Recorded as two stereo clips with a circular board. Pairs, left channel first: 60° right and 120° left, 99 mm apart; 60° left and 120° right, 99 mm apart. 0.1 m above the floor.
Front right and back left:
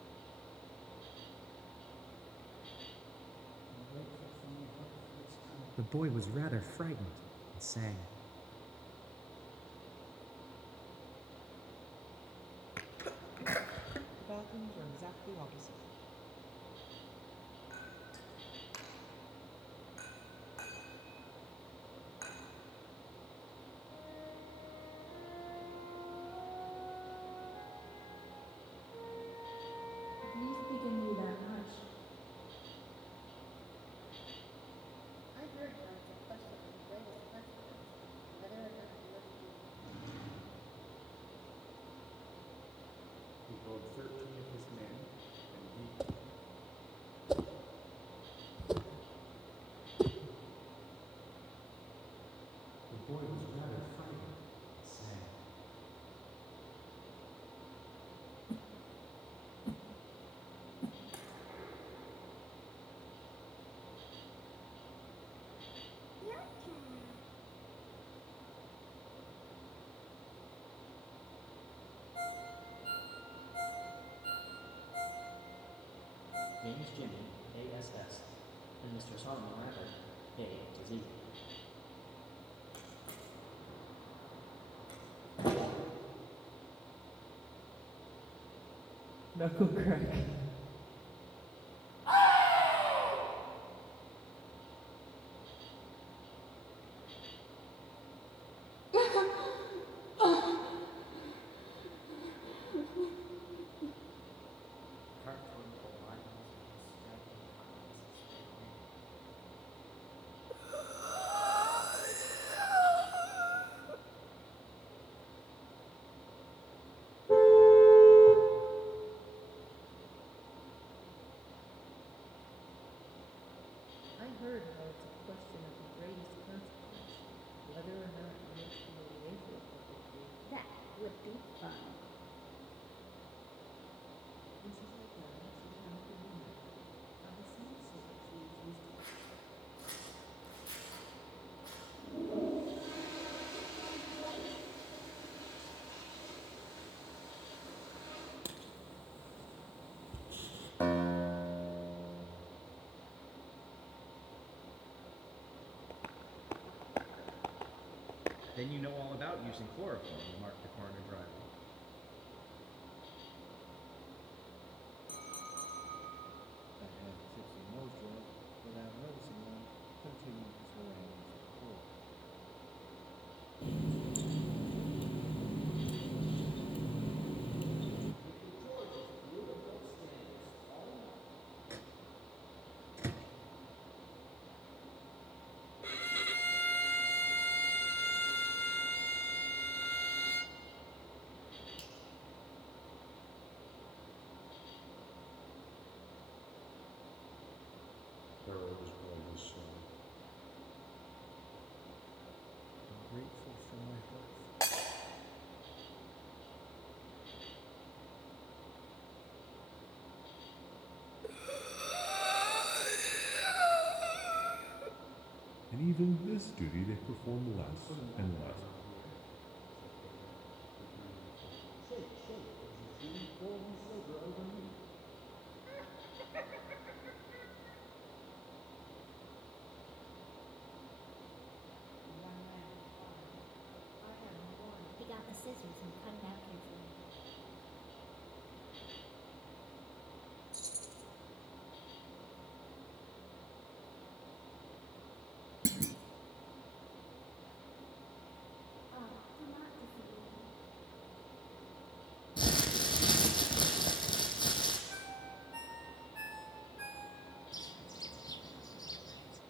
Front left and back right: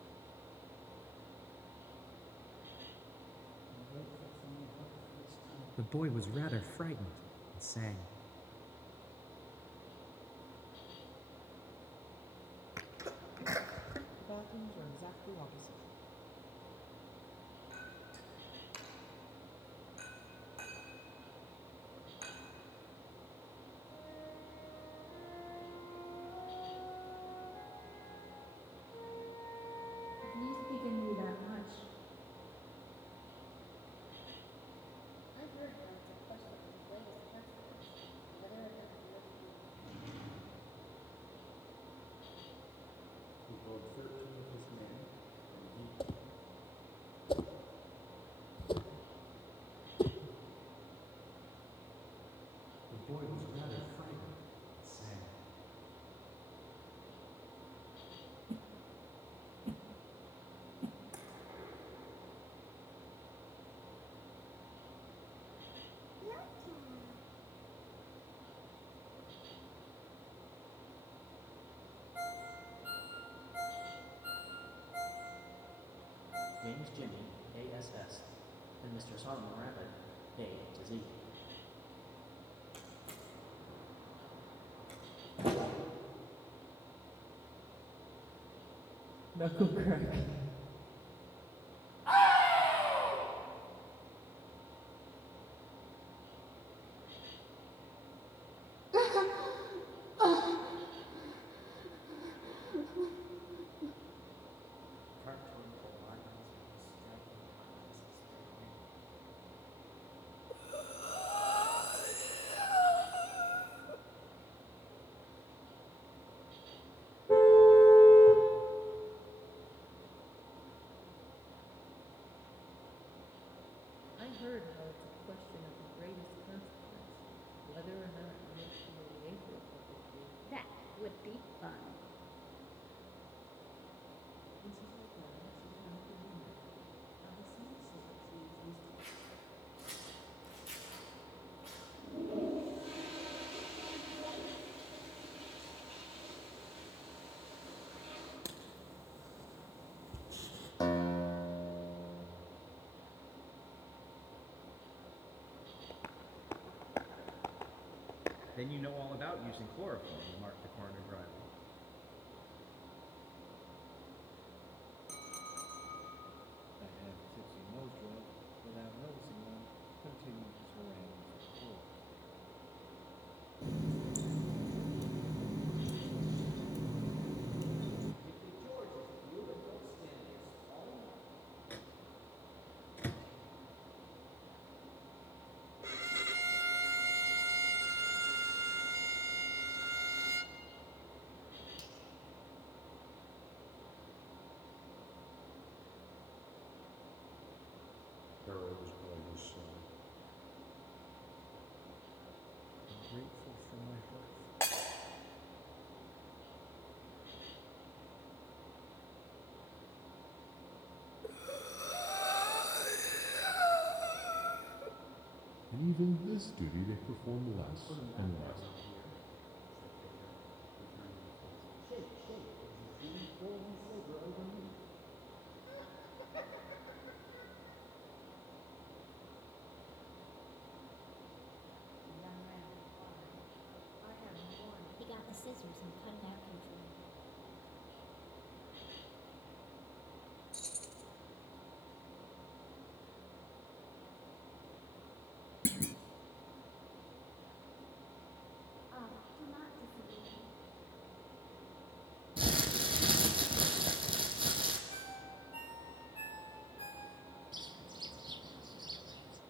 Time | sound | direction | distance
3.7 | a man speaking | 30° right | 3.5 m
5.8 | a man speaking | 100° left | 1.2 m
12.8 | a sneeze | 105° right | 1.4 m
14.2 | a woman speaking | 40° left | 2.5 m
17.7 | a clink | 120° right | 3.5 m
23.9 | a flute | straight ahead | 9 m
30.2 | a woman speaking | 95° right | 6.5 m
35.3 | a woman speaking | 50° left | 4.5 m
39.7 | a drawer | 115° right | 8.5 m
43.5 | a man speaking | 25° left | 6 m
46.0 | a whoosh | 35° left | 1.0 m
52.9 | a man speaking | 100° right | 7 m
58.5 | a whoosh | 105° right | 1.6 m
61.1 | a gunshot | 165° right | 5 m
66.2 | a child speaking | 135° right | 1.0 m
72.2 | a ringtone | 50° right | 5 m
76.6 | a man speaking | 80° right | 4 m
82.7 | a door slam | 105° right | 5.5 m
89.3 | a crack | 165° right | 4 m
92.1 | a scream | 25° right | 9.5 m
98.9 | a gasp | 75° right | 2.5 m
105.1 | a man speaking | 130° right | 7 m
110.5 | breathing | 65° left | 1.0 m
117.3 | a car horn | 10° right | 4 m
124.2 | a woman speaking | 175° left | 2.5 m
130.5 | a woman speaking | 20° right | 2.5 m
134.6 | a woman speaking | straight ahead | 6.5 m
139.0 | scissors | 110° right | 8 m
142.0 | a toilet flushing | 120° right | 7 m
148.4 | writing | 175° right | 2.5 m
150.8 | a guitar | 10° left | 4 m
155.9 | tapping | straight ahead | 1.1 m
158.6 | a man speaking | 175° right | 1.9 m
165.1 | a clink | 35° right | 6 m
166.8 | a man speaking | 175° left | 2.5 m
173.6 | a running tap | 75° right | 1.7 m
178.2 | a man speaking | 95° right | 6 m
181.7 | a microwave | 105° left | 1.4 m
185.8 | a violin | 110° right | 0.8 m
191.8 | a finger snap | 80° right | 3.5 m
198.5 | a man speaking | 60° right | 3 m
202.9 | a man speaking | 90° right | 1.5 m
204.6 | breaking glass | 5° right | 9 m
211.2 | breathing | 25° left | 1.1 m
215.7 | a man speaking | 115° right | 1.9 m
217.6 | a man speaking | 30° right | 5 m
221.8 | a man speaking | 120° right | 4 m
225.7 | laughter | 50° left | 2 m
232.1 | a woman speaking | 100° right | 5.5 m
235.0 | a woman speaking | 50° left | 2.5 m
240.5 | keys jangling | 140° left | 1.4 m
245.7 | a clunk | 105° left | 0.7 m
248.9 | a woman speaking | 35° right | 7 m
252.4 | crumpling | 95° right | 2.5 m
254.9 | a ringtone | 50° left | 5 m
257.5 | a bird | 105° right | 0.9 m